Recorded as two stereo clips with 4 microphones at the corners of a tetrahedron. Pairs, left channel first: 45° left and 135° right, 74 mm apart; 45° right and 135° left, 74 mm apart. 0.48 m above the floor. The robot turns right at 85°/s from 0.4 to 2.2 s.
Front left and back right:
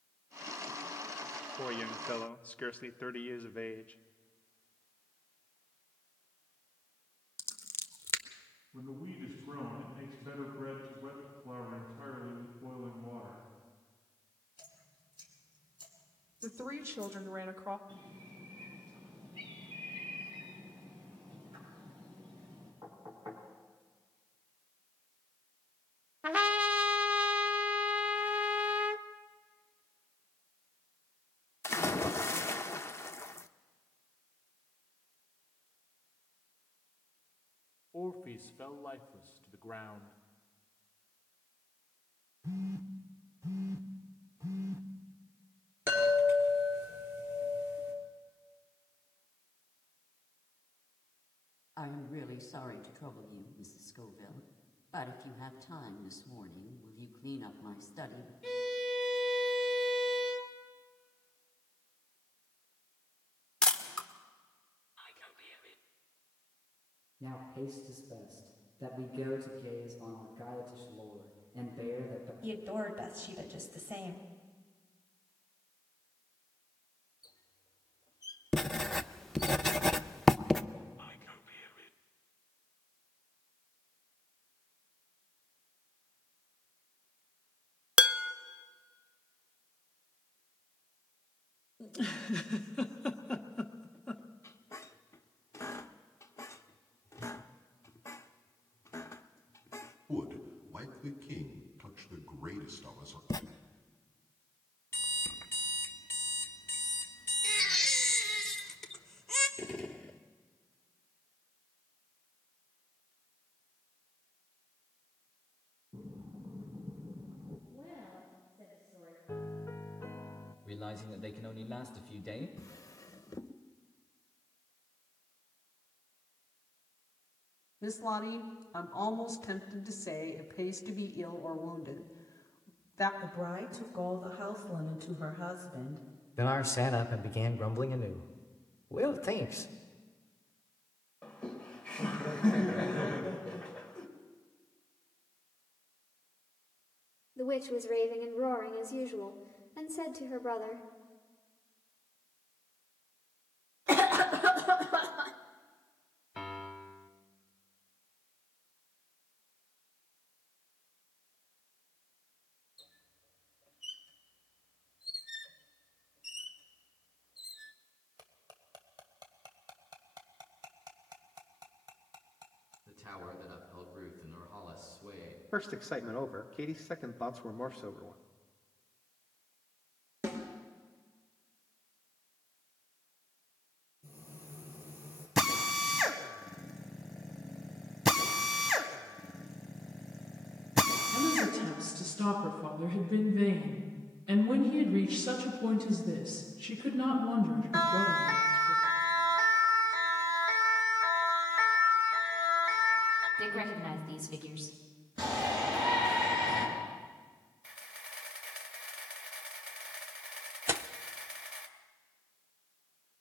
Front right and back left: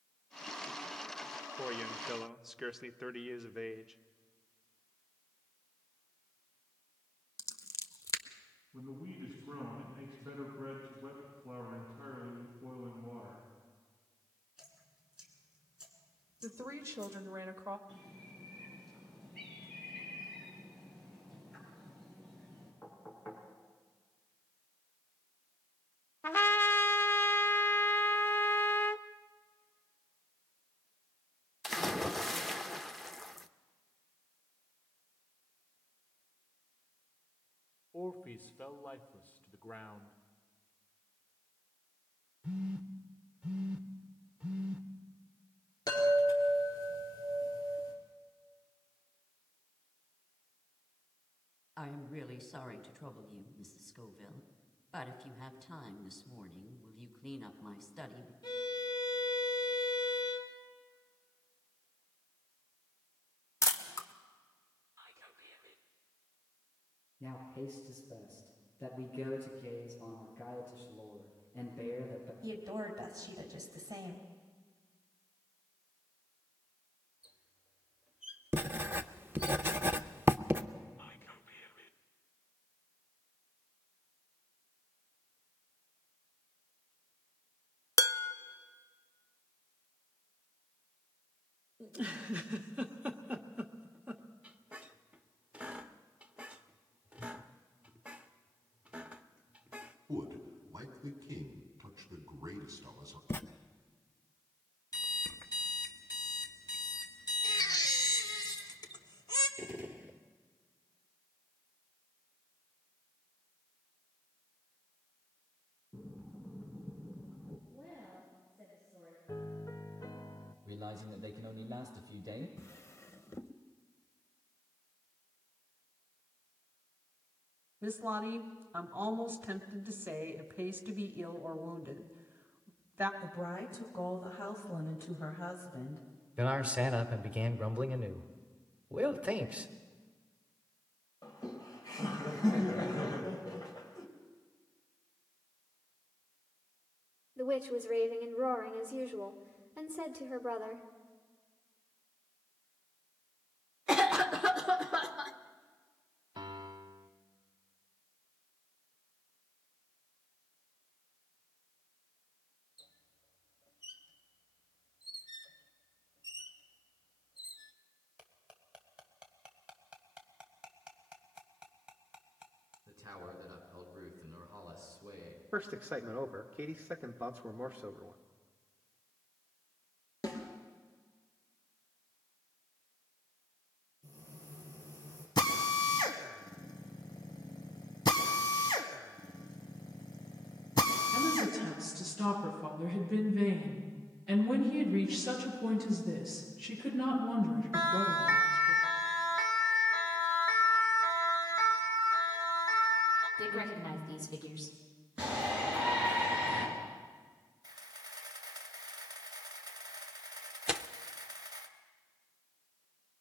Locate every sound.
1.6 s a man speaking: 5° left, 0.7 m; by 4.0 s 60° left, 0.7 m
7.4 s scissors: 10° right, 0.7 m
8.7 s a man speaking: 150° right, 6 m
14.6 s dripping: 145° right, 3 m
16.4 s a woman speaking: straight behind, 1.7 m
17.9 s a bird: 130° right, 6 m
22.8 s knocking: 110° right, 4 m
26.2 s a trumpet: 75° right, 0.7 m
31.6 s a splash: 40° left, 0.6 m
37.9 s a man speaking: straight ahead, 1.2 m
42.4 s a phone buzzing: 155° right, 1.1 m
45.9 s a chime: 75° right, 5 m
51.8 s a woman speaking: 40° left, 1.9 m
58.4 s a violin: 45° right, 2 m
63.6 s a camera shutter: 30° right, 1.3 m
65.0 s whispering: 135° left, 1.4 m
67.2 s a man speaking: 110° right, 8 m
72.4 s a woman speaking: 170° left, 3 m
77.2 s a squeak: 60° left, 1.0 m
78.5 s writing: 125° left, 0.6 m
81.0 s whispering: straight ahead, 1.0 m
88.0 s dishes clattering: 65° right, 0.7 m
91.8 s a giggle: 110° left, 1.1 m
94.4 s a squeak: 70° left, 0.8 m
100.1 s a man speaking: 175° left, 3 m
103.3 s writing: 10° left, 0.8 m
104.9 s an alarm clock: 10° right, 1.9 m
107.4 s a baby crying: 40° right, 1.2 m
109.6 s a gunshot: 120° left, 1.4 m
115.9 s breathing: 120° right, 3 m
117.7 s a woman speaking: 125° right, 9.5 m
119.3 s a piano: 10° right, 1.2 m
120.7 s a man speaking: 135° left, 1.4 m
122.6 s a drawer: 5° left, 0.7 m
127.8 s a woman speaking: 75° left, 1.3 m
133.2 s a woman speaking: 95° right, 2.5 m
136.4 s a man speaking: 70° left, 1.3 m
141.2 s laughter: 30° right, 2.5 m
147.4 s a woman speaking: 70° left, 1.3 m
153.9 s a cough: 150° right, 1.1 m
156.4 s a piano: 145° left, 1.2 m
162.8 s a squeak: 55° right, 0.8 m
168.2 s cutlery clinking: 150° right, 1.7 m
172.9 s a man speaking: straight behind, 4.5 m
175.5 s a man speaking: 115° left, 0.9 m
180.2 s a snare drum: 80° right, 4 m
184.0 s frying: 175° left, 8 m
185.4 s a drill: 50° right, 1.5 m
191.1 s a woman speaking: 135° right, 8.5 m
197.7 s a siren: 170° right, 2.5 m; by 203.3 s 70° right, 4 m
203.4 s a woman speaking: 75° right, 5 m
205.2 s a shout: 155° right, 8 m
207.6 s a camera shutter: 155° left, 1.6 m
210.7 s tearing paper: 155° right, 0.7 m